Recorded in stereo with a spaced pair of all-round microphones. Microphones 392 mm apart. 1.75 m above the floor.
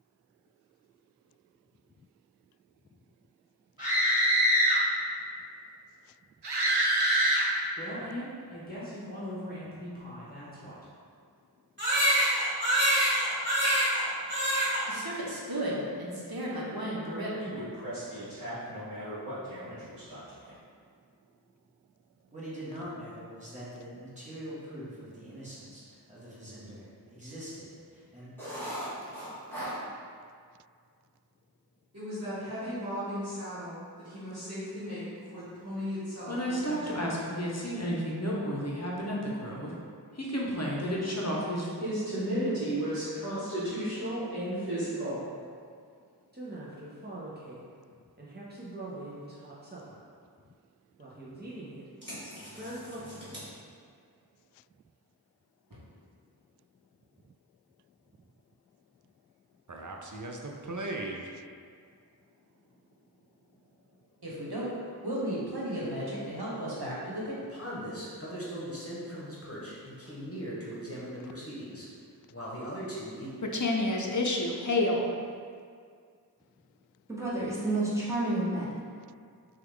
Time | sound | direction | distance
3.8 | a scream | 10° right (ahead or behind) | 2.0 m
7.8 | a woman speaking | 20° left (ahead or behind) | 0.8 m
11.8 | a baby crying | 30° right (ahead or behind) | 1.4 m
14.9 | a woman speaking | 65° right (ahead or behind) | 0.9 m
17.4 | a man speaking | 30° right (ahead or behind) | 1.4 m
22.3 | a man speaking | 20° right (ahead or behind) | 1.4 m
28.4 | writing | 5° left (ahead or behind) | 1.3 m
31.9 | a woman speaking | 40° right (ahead or behind) | 1.6 m
36.3 | a woman speaking | 40° left (ahead or behind) | 0.7 m
41.8 | a woman speaking | 35° right (ahead or behind) | 1.5 m
46.3 | a woman speaking | 25° right (ahead or behind) | 0.6 m
52.0 | a bird | 30° right (ahead or behind) | 1.7 m
55.7 | a cupboard door | 55° right (ahead or behind) | 0.9 m
59.7 | a man speaking | 50° right (ahead or behind) | 0.5 m
64.2 | a woman speaking | 70° right (ahead or behind) | 1.1 m
67.4 | a man speaking | 35° left (ahead or behind) | 1.0 m
73.4 | a woman speaking | 50° left (ahead or behind) | 0.5 m
77.1 | a woman speaking | 5° right (ahead or behind) | 1.1 m